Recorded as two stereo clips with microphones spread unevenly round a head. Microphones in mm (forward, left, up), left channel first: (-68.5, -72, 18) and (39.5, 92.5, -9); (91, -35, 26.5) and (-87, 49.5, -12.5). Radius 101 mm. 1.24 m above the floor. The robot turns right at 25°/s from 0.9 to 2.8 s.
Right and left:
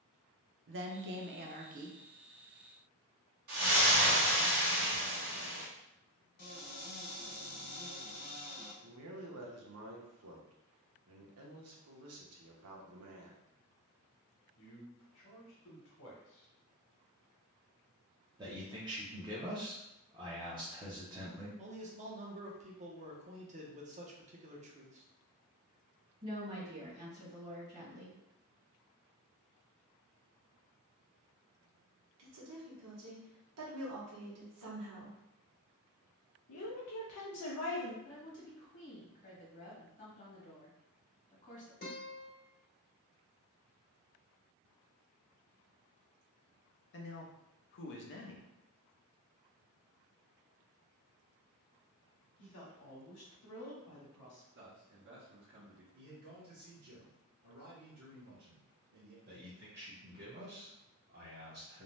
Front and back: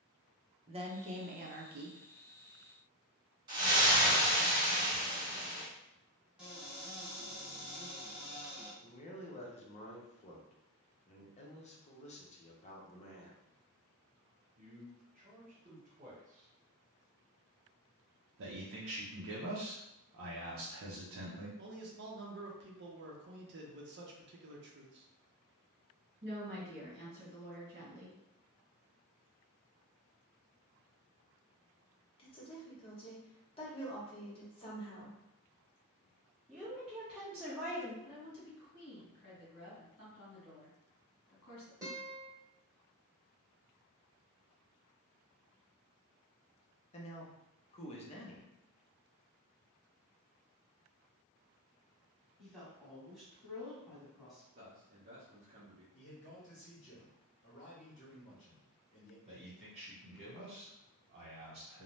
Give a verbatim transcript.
Then came anarchy. He merely let his mind float in an endless felicity about the man. You charged them twice. That you think she can give us? I asked hesitantly. Only a small number of people were acquainted with such particular truths. No, my dear, answered the lawyer gently. It's a difficulty, but we'll obviate it somehow. You make your pens arriving. But I want to be queen, cried the grub, and thumped on the door. Of course... The And now, who is Nanny? He felt almost thrilled by the prospect. Thus, investments come to be. He had gone to see Joan, arriving during luncheon, and yet... That you think she can give us? I asked.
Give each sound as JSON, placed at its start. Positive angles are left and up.
{"t": 0.7, "sound": "a woman speaking", "azimuth_deg": 90, "distance_m": 0.6}
{"t": 3.5, "sound": "a splash", "azimuth_deg": 80, "distance_m": 1.3}
{"t": 6.4, "sound": "a cupboard door", "azimuth_deg": -115, "distance_m": 1.3}
{"t": 8.8, "sound": "a man speaking", "azimuth_deg": 35, "distance_m": 0.7}
{"t": 14.6, "sound": "a man speaking", "azimuth_deg": -150, "distance_m": 1.1}
{"t": 18.4, "sound": "a man speaking", "azimuth_deg": 130, "distance_m": 0.6}
{"t": 21.6, "sound": "a man speaking", "azimuth_deg": 115, "distance_m": 0.7}
{"t": 26.2, "sound": "a woman speaking", "azimuth_deg": 115, "distance_m": 1.4}
{"t": 32.2, "sound": "a woman speaking", "azimuth_deg": 40, "distance_m": 0.9}
{"t": 36.5, "sound": "a woman speaking", "azimuth_deg": -120, "distance_m": 0.5}
{"t": 38.0, "sound": "a woman speaking", "azimuth_deg": -65, "distance_m": 1.2}
{"t": 41.8, "sound": "a guitar", "azimuth_deg": -125, "distance_m": 1.2}
{"t": 46.9, "sound": "a man speaking", "azimuth_deg": -90, "distance_m": 0.6}
{"t": 52.4, "sound": "a woman speaking", "azimuth_deg": -120, "distance_m": 1.2}
{"t": 54.5, "sound": "a man speaking", "azimuth_deg": 100, "distance_m": 0.8}
{"t": 55.9, "sound": "a man speaking", "azimuth_deg": 30, "distance_m": 0.9}
{"t": 59.2, "sound": "a man speaking", "azimuth_deg": 105, "distance_m": 1.3}